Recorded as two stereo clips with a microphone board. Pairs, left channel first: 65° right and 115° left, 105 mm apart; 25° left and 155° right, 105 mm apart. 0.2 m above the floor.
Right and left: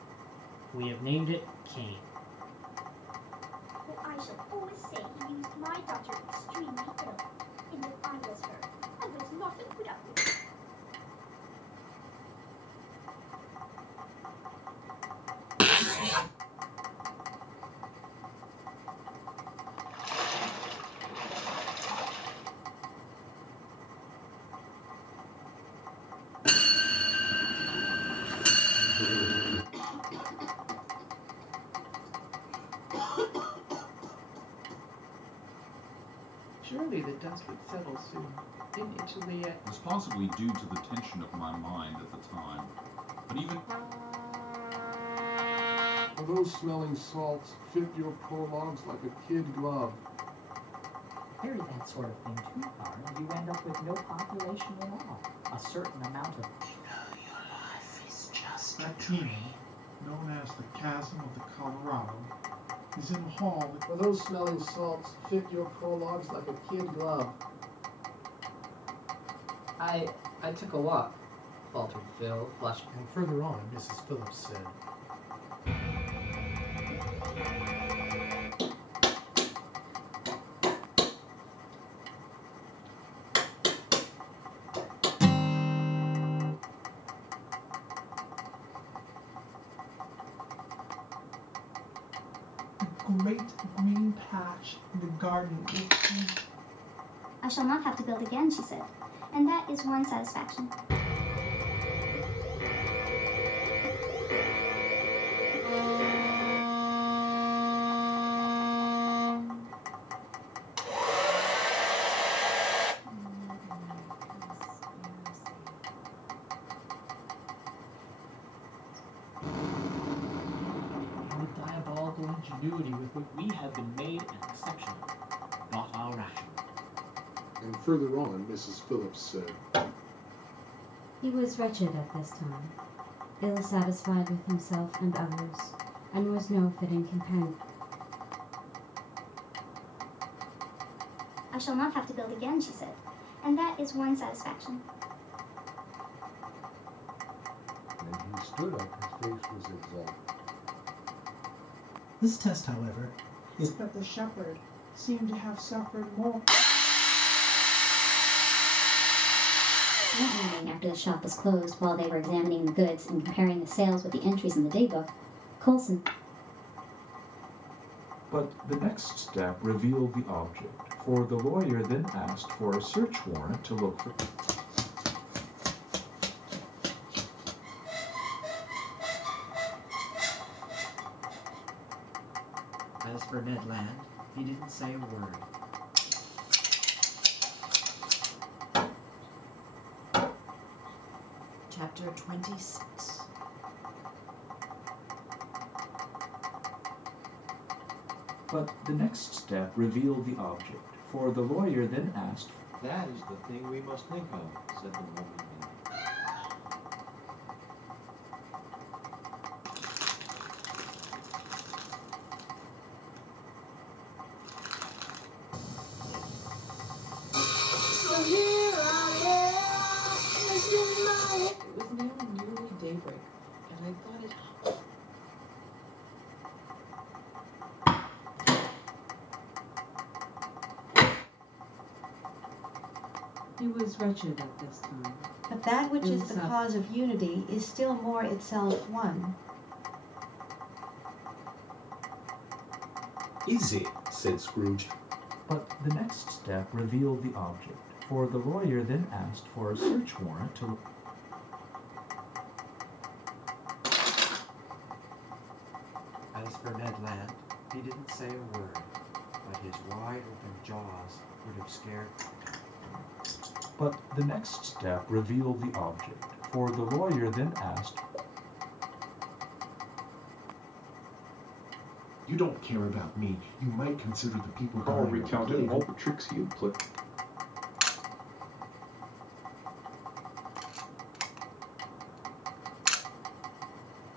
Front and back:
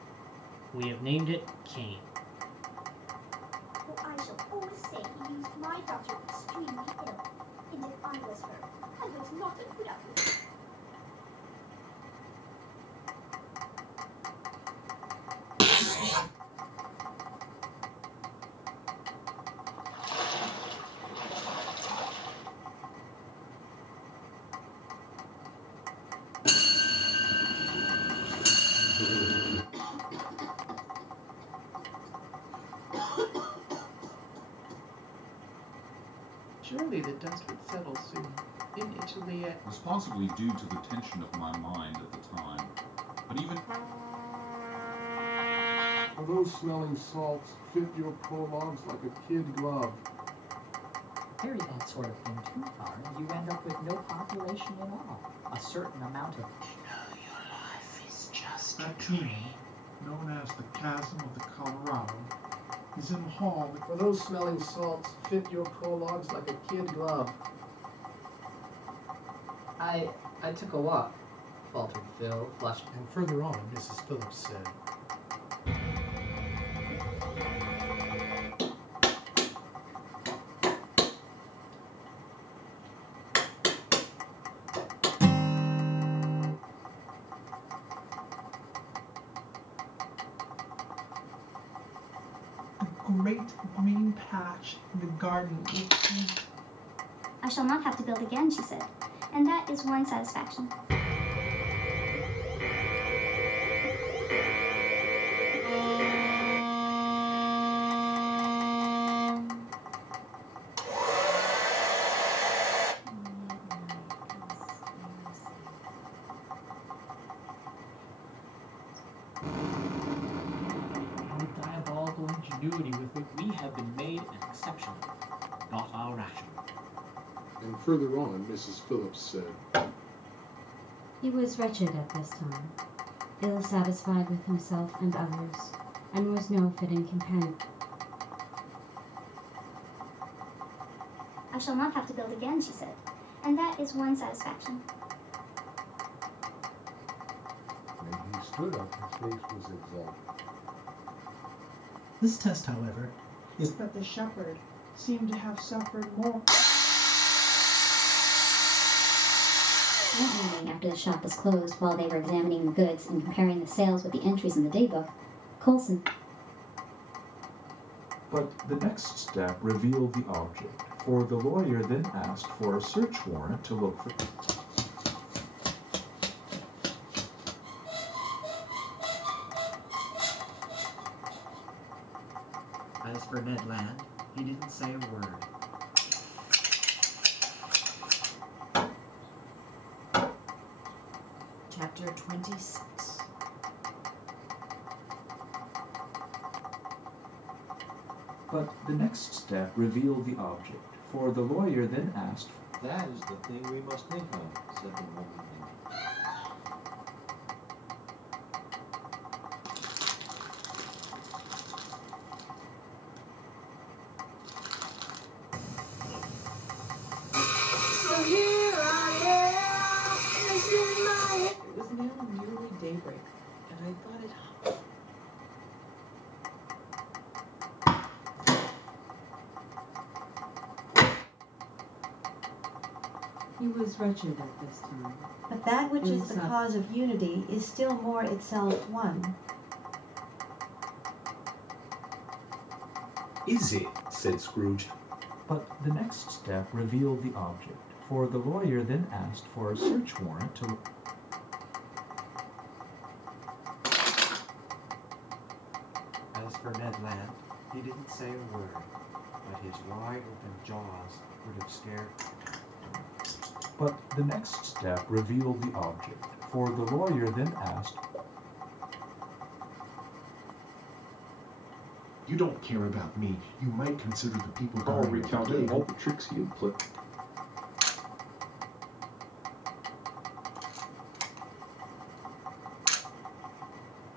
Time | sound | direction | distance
0.7 | a man speaking | 80° right | 1.0 m
3.9 | a woman speaking | 175° left | 1.8 m
10.2 | a clink | 155° right | 1.4 m
15.6 | a zipper | 175° right | 0.5 m
19.7 | a splash | 20° left | 1.4 m
26.4 | a bell | 10° left | 0.5 m
29.7 | a cough | 160° right | 1.8 m
36.6 | a woman speaking | 70° right | 1.0 m
39.6 | a man speaking | 170° right | 2.5 m
43.7 | a trumpet | 155° left | 0.8 m
46.2 | a man speaking | 40° left | 1.0 m
51.4 | a man speaking | 135° left | 1.4 m
56.6 | whispering | 40° right | 1.4 m
58.8 | a man speaking | 85° left | 2.5 m
63.9 | a man speaking | 95° left | 1.9 m
69.8 | a man speaking | 165° left | 1.3 m
72.9 | a man speaking | 35° right | 1.2 m
75.7 | an alarm | 145° right | 2 m
78.6 | hammering | 90° left | 2 m
85.2 | a guitar | 175° right | 0.9 m
92.8 | a woman speaking | 110° left | 1.8 m
95.3 | a crack | 40° left | 0.9 m
97.4 | a woman speaking | 75° right | 1.5 m
100.9 | an alarm | 70° right | 0.9 m
105.6 | a violin | 120° left | 1.1 m
110.8 | a hair dryer | 170° right | 1.0 m
113.0 | whispering | 160° left | 1.0 m
119.4 | an explosion | 105° right | 0.8 m
121.3 | a man speaking | 135° left | 1.5 m
123.3 | a man speaking | 140° left | 1.2 m
127.6 | a man speaking | 75° left | 1.7 m
129.7 | hammering | 135° left | 1.2 m
131.2 | a woman speaking | 60° right | 1.5 m
141.5 | a woman speaking | 5° right | 1.1 m
148.0 | a man speaking | 10° right | 1.3 m
152.2 | a man speaking | 115° right | 2 m
153.8 | a woman speaking | 85° left | 1.7 m
156.5 | a drill | straight ahead | 0.6 m
160.1 | a woman speaking | 85° left | 1.6 m
166.1 | tapping | 100° right | 1.0 m
168.3 | a man speaking | 170° left | 1.9 m
174.2 | footsteps | 20° right | 0.6 m
177.6 | a squeak | 30° left | 2 m
183.0 | a man speaking | 90° left | 2.5 m
186.0 | scissors | 135° left | 0.5 m
188.7 | hammering | 90° left | 2.5 m
191.7 | a woman speaking | 155° left | 1.5 m
198.5 | a man speaking | 40° left | 1.9 m
202.7 | a man speaking | 135° right | 1.3 m
205.9 | a cat meowing | 40° left | 1.5 m
209.7 | crumpling | 175° left | 0.6 m
215.5 | singing | 45° right | 0.7 m
221.6 | a woman speaking | 85° left | 2 m
224.6 | a whoosh | 85° right | 1.0 m
227.9 | a door slam | 10° right | 0.8 m
233.6 | a woman speaking | 155° right | 1.8 m
235.5 | a woman speaking | 140° right | 1.3 m
238.7 | a whoosh | 135° left | 1.3 m
243.5 | a man speaking | 75° left | 1.9 m
245.5 | a man speaking | 25° right | 1.0 m
249.7 | a whoosh | 135° right | 0.8 m
253.8 | a pop | 90° left | 2 m
256.3 | a man speaking | 50° left | 1.3 m
262.2 | crushing | 120° left | 1.8 m
263.8 | a man speaking | straight ahead | 1.0 m
268.1 | a pop | 55° left | 2 m
272.3 | a man speaking | 120° right | 1.4 m
274.8 | a man speaking | 160° right | 1.7 m
276.8 | a camera shutter | 165° right | 0.7 m